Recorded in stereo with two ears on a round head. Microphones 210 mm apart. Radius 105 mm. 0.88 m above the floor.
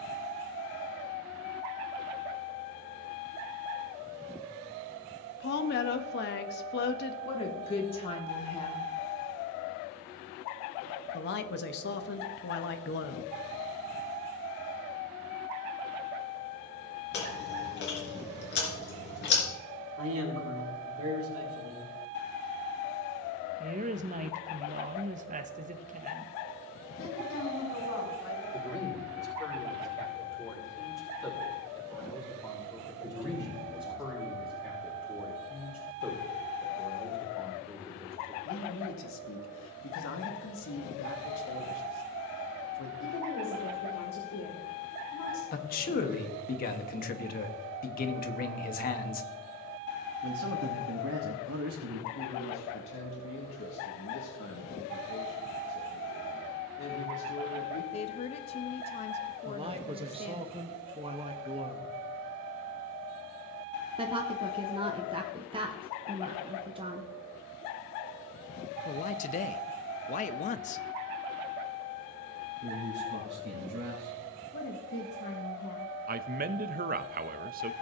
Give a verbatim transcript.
Palmetto flags floated. What a good time we had. The night was a softened twilight glow. I am, Colonel. Very respectfully. Here is night coming on as fast as it can. Look down on the rock, right? The Green was hurrying its captive toward a huge foe that browsed upon Poker. The Green was hurrying its captive toward a huge foe that browsed upon Poker vegetation. Leave me to speak, because I have conceived that which thou wishest. For even Elizabeth began to fear. What? But surely, began the contributor, beginning to wring his hands. When some of them have been granted, others do not. Peter must pretend to be interested in this kind of vindication, said Virginia. And he must learn that we... They had heard it too many times before. The light was a softened twilight glow. The pocketbook is not exactly fat, remarked Uncle John. Well, why today? Why at once? Your loose buckskin dress. What a good time we had. I've mended her up, however, so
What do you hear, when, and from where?
5.4 s a woman speaking: 50° left (ahead or behind), 1.1 m
7.2 s a woman speaking: 25° left (ahead or behind), 2.0 m
11.1 s a man speaking: 50° left (ahead or behind), 0.9 m
17.1 s chewing: 50° left (ahead or behind), 3.5 m
20.0 s a man speaking: 70° right (ahead or behind), 2.5 m
23.6 s a woman speaking: 35° right (ahead or behind), 0.6 m
27.0 s a woman speaking: 65° left (ahead or behind), 5 m
28.5 s a man speaking: 15° left (ahead or behind), 5.5 m
33.0 s a man speaking: 5° right (ahead or behind), 2 m
38.4 s a man speaking: 65° left (ahead or behind), 1.5 m
43.0 s a woman speaking: 85° left, 2.5 m
45.5 s a man speaking: 40° left (ahead or behind), 1.2 m
50.2 s a man speaking: 65° right (ahead or behind), 1.1 m
52.1 s a man speaking: 65° left (ahead or behind), 1.8 m
57.9 s a woman speaking: 30° left (ahead or behind), 0.6 m
59.5 s a man speaking: 25° right (ahead or behind), 1.0 m
64.0 s a woman speaking: 25° right (ahead or behind), 0.9 m
68.8 s a man speaking: 35° left (ahead or behind), 0.5 m
72.6 s a man speaking: 50° right (ahead or behind), 3 m
74.5 s a woman speaking: 50° left (ahead or behind), 1.4 m
76.1 s a man speaking: 40° right (ahead or behind), 0.5 m